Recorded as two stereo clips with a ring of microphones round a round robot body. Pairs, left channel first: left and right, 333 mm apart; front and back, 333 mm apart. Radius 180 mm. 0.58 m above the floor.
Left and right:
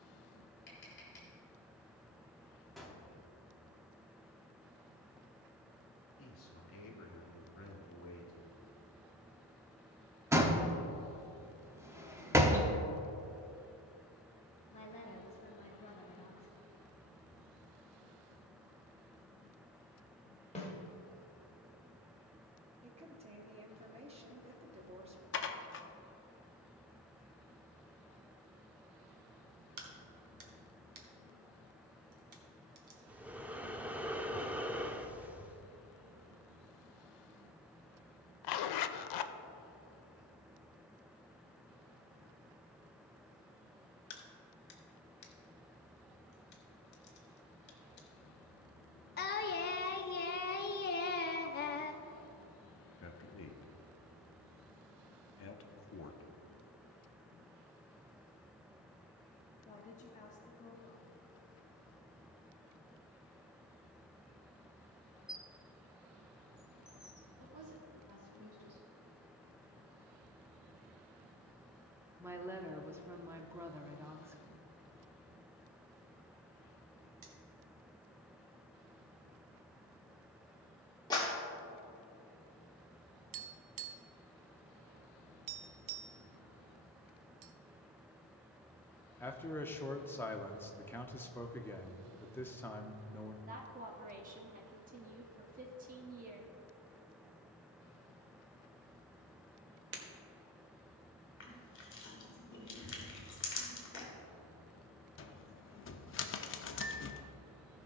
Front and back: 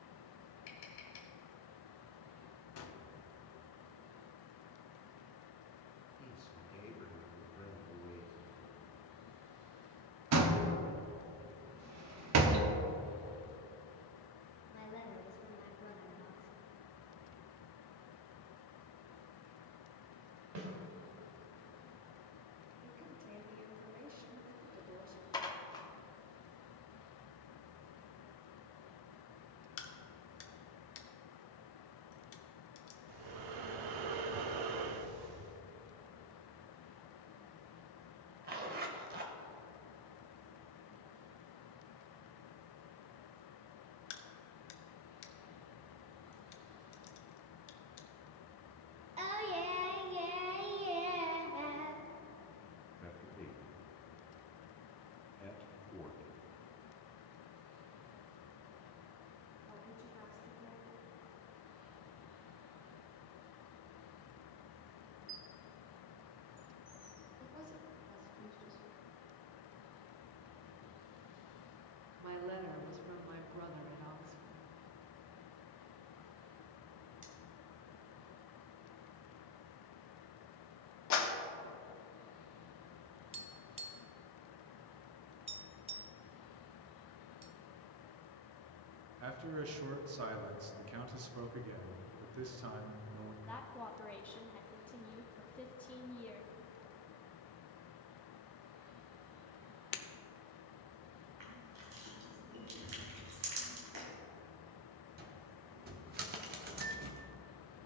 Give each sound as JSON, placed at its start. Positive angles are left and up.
{"t": 0.7, "sound": "tapping", "azimuth_deg": 25, "distance_m": 1.9}
{"t": 2.8, "sound": "a gunshot", "azimuth_deg": 0, "distance_m": 0.8}
{"t": 6.2, "sound": "a man speaking", "azimuth_deg": 70, "distance_m": 1.4}
{"t": 10.3, "sound": "a door slam", "azimuth_deg": -170, "distance_m": 0.9}
{"t": 14.7, "sound": "a woman speaking", "azimuth_deg": 35, "distance_m": 1.0}
{"t": 20.6, "sound": "a snare drum", "azimuth_deg": 160, "distance_m": 2.0}
{"t": 22.8, "sound": "a woman speaking", "azimuth_deg": -145, "distance_m": 1.3}
{"t": 25.3, "sound": "dishes clattering", "azimuth_deg": 70, "distance_m": 0.6}
{"t": 29.8, "sound": "a crack", "azimuth_deg": -50, "distance_m": 1.2}
{"t": 33.1, "sound": "breathing", "azimuth_deg": -175, "distance_m": 0.6}
{"t": 38.4, "sound": "a zipper", "azimuth_deg": 115, "distance_m": 0.6}
{"t": 44.1, "sound": "a crack", "azimuth_deg": 25, "distance_m": 0.9}
{"t": 49.2, "sound": "singing", "azimuth_deg": 125, "distance_m": 0.7}
{"t": 53.0, "sound": "a man speaking", "azimuth_deg": 85, "distance_m": 0.8}
{"t": 59.6, "sound": "a woman speaking", "azimuth_deg": 110, "distance_m": 0.8}
{"t": 65.3, "sound": "a squeak", "azimuth_deg": 180, "distance_m": 1.2}
{"t": 67.4, "sound": "a woman speaking", "azimuth_deg": -105, "distance_m": 2.5}
{"t": 72.2, "sound": "a woman speaking", "azimuth_deg": -170, "distance_m": 0.8}
{"t": 77.2, "sound": "cutlery clinking", "azimuth_deg": -115, "distance_m": 1.9}
{"t": 81.1, "sound": "a clap", "azimuth_deg": 15, "distance_m": 1.3}
{"t": 83.3, "sound": "tapping", "azimuth_deg": -110, "distance_m": 0.8}
{"t": 89.2, "sound": "a man speaking", "azimuth_deg": 170, "distance_m": 0.8}
{"t": 93.5, "sound": "a woman speaking", "azimuth_deg": -80, "distance_m": 0.8}
{"t": 99.9, "sound": "breaking glass", "azimuth_deg": -30, "distance_m": 0.9}
{"t": 101.4, "sound": "crushing", "azimuth_deg": 140, "distance_m": 2.5}
{"t": 105.2, "sound": "a cupboard door", "azimuth_deg": 125, "distance_m": 0.8}
{"t": 106.7, "sound": "a microwave", "azimuth_deg": -65, "distance_m": 3.5}